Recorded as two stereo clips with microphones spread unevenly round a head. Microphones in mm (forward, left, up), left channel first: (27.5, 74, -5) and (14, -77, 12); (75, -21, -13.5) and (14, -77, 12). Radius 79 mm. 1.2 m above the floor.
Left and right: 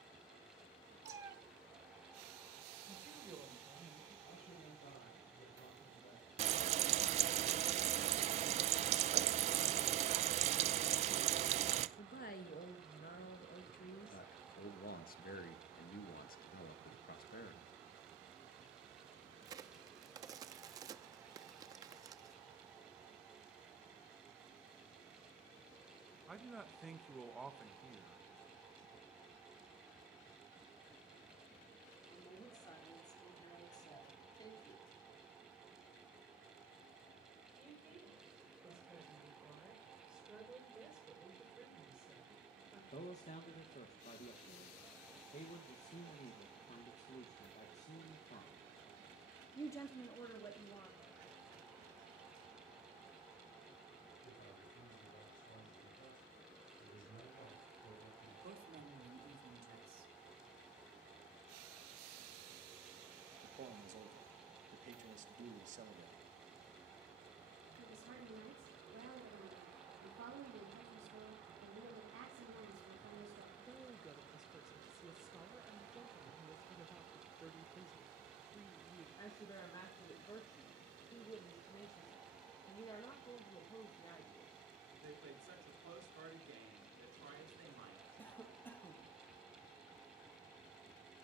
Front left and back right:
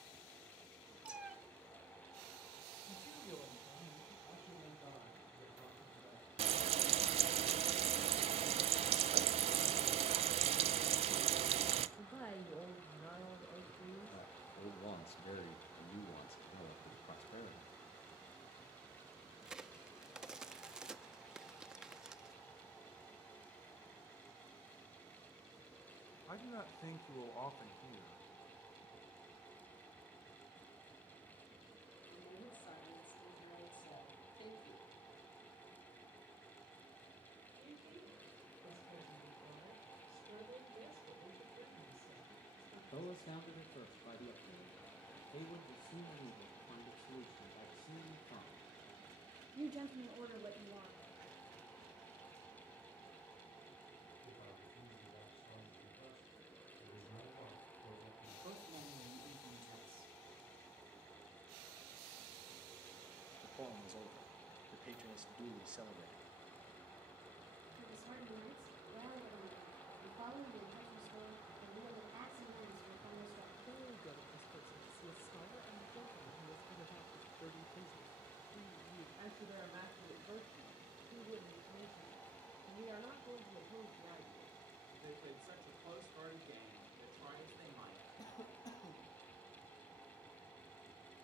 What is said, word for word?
Old wants buried, the new wants develop with prosperity. I do not think you will often hear. A moment's silence and Harold said, "Thank you." Thank you, was President replied, struggling to guess what Major Ferdinand said. Though astounded at first by the uproar, Haywood was soon able to find a solution by the seeming problem. You gentlemen order what you want. Both men were in evening dress. The quarrel was over. The patrons duly celebrated. It was hardly nights, well over. And following the impetuous storm, the wheel of axe and lance were thunderstruck. Very good at this person to see a scholar and a gentleman who was cut off with thirty prisoners. Indeed, as to their immaculate virtue, who wouldn't mention it? And we are not going to oppose the idea. They played such a close party game that try as they might.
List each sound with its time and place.
1.1 s a cat meowing: 125° right, 1.0 m
2.9 s a man speaking: 20° right, 5 m
4.2 s a man speaking: 125° left, 6 m
6.4 s frying: 150° right, 0.5 m
12.0 s a woman speaking: 120° left, 1.4 m
14.1 s a man speaking: 55° left, 0.9 m
19.4 s a crack: 105° right, 0.6 m
26.3 s a man speaking: 5° right, 0.9 m
32.1 s a woman speaking: 20° left, 3 m
37.6 s a woman speaking: straight behind, 5 m
42.9 s a man speaking: 40° left, 1.1 m
49.5 s a woman speaking: 155° left, 2 m
54.2 s a man speaking: 50° left, 9 m
58.4 s a man speaking: 130° right, 2.5 m
63.4 s a man speaking: 55° right, 1.5 m
67.8 s a woman speaking: 105° right, 2.5 m
73.6 s a woman speaking: 5° right, 0.8 m
79.2 s a woman speaking: 155° left, 1.4 m
85.0 s a woman speaking: 105° right, 3.5 m
88.2 s a cough: 10° left, 1.7 m